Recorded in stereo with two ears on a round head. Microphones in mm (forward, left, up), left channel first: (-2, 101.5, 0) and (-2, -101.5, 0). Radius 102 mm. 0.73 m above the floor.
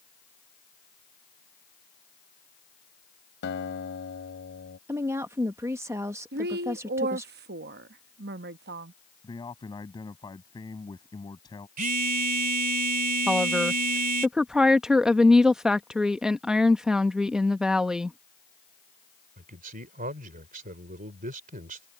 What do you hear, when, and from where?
3.4 s a guitar: 55° left (ahead or behind)
4.9 s a woman speaking: 10° right (ahead or behind)
6.3 s a woman speaking: 45° right (ahead or behind)
9.2 s a man speaking: 20° left (ahead or behind)
11.8 s a phone buzzing: 40° right (ahead or behind)
13.3 s a woman speaking: 5° right (ahead or behind)
19.4 s a man speaking: 40° right (ahead or behind)